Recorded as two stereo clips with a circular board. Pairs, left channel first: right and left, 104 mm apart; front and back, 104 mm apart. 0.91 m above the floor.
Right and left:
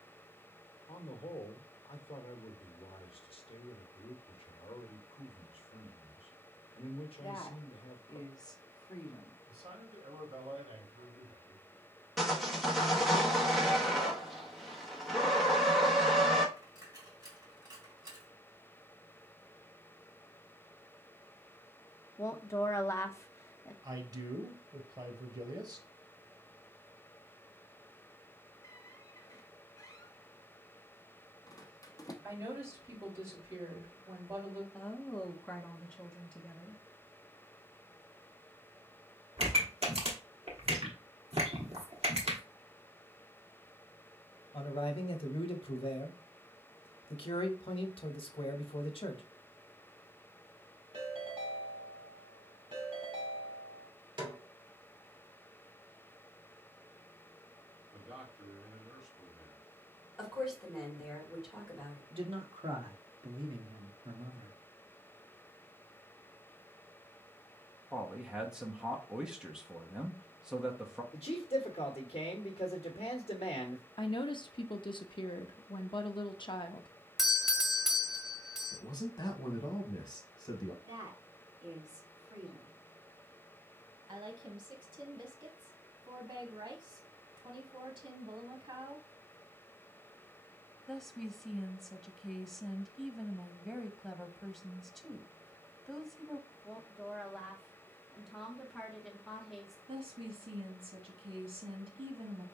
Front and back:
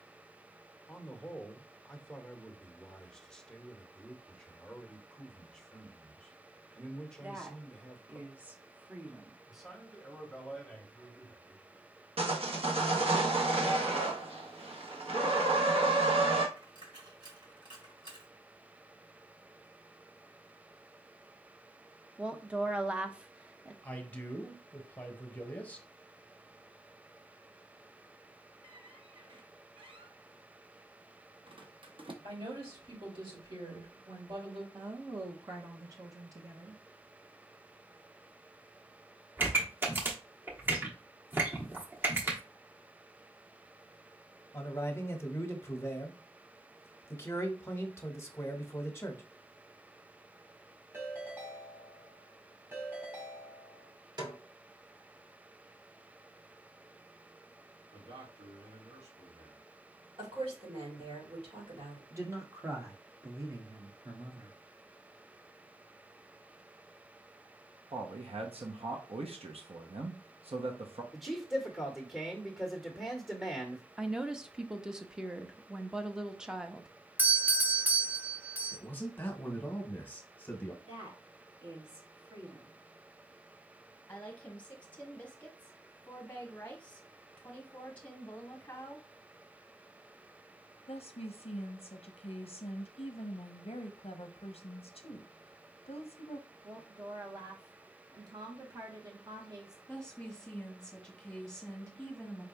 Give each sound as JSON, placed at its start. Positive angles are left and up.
{"t": 0.9, "sound": "a man speaking", "azimuth_deg": -85, "distance_m": 0.9}
{"t": 7.2, "sound": "a woman speaking", "azimuth_deg": -115, "distance_m": 0.9}
{"t": 9.5, "sound": "a man speaking", "azimuth_deg": 90, "distance_m": 1.9}
{"t": 12.2, "sound": "sawing", "azimuth_deg": 180, "distance_m": 1.3}
{"t": 16.6, "sound": "a dropped coin", "azimuth_deg": 140, "distance_m": 1.6}
{"t": 22.2, "sound": "a woman speaking", "azimuth_deg": -115, "distance_m": 0.6}
{"t": 23.8, "sound": "a man speaking", "azimuth_deg": 70, "distance_m": 1.0}
{"t": 28.6, "sound": "a squeak", "azimuth_deg": -145, "distance_m": 0.8}
{"t": 32.2, "sound": "a woman speaking", "azimuth_deg": 155, "distance_m": 3.5}
{"t": 34.7, "sound": "a woman speaking", "azimuth_deg": -165, "distance_m": 0.7}
{"t": 39.4, "sound": "a pop", "azimuth_deg": 110, "distance_m": 1.3}
{"t": 44.5, "sound": "a man speaking", "azimuth_deg": -65, "distance_m": 1.0}
{"t": 50.9, "sound": "a ringtone", "azimuth_deg": 110, "distance_m": 2.0}
{"t": 54.2, "sound": "a snare drum", "azimuth_deg": 130, "distance_m": 1.7}
{"t": 57.9, "sound": "a man speaking", "azimuth_deg": 175, "distance_m": 2.5}
{"t": 60.2, "sound": "a woman speaking", "azimuth_deg": 180, "distance_m": 3.5}
{"t": 62.1, "sound": "a man speaking", "azimuth_deg": 120, "distance_m": 1.3}
{"t": 67.9, "sound": "a man speaking", "azimuth_deg": 170, "distance_m": 0.8}
{"t": 71.1, "sound": "a man speaking", "azimuth_deg": -95, "distance_m": 1.0}
{"t": 74.0, "sound": "a woman speaking", "azimuth_deg": -100, "distance_m": 0.6}
{"t": 77.2, "sound": "a doorbell", "azimuth_deg": 165, "distance_m": 0.6}
{"t": 78.7, "sound": "a man speaking", "azimuth_deg": -65, "distance_m": 1.2}
{"t": 80.8, "sound": "a woman speaking", "azimuth_deg": 140, "distance_m": 1.9}
{"t": 84.1, "sound": "a woman speaking", "azimuth_deg": 70, "distance_m": 1.2}
{"t": 90.9, "sound": "a woman speaking", "azimuth_deg": -5, "distance_m": 0.5}
{"t": 96.6, "sound": "a woman speaking", "azimuth_deg": 175, "distance_m": 1.0}
{"t": 99.9, "sound": "a woman speaking", "azimuth_deg": 80, "distance_m": 1.7}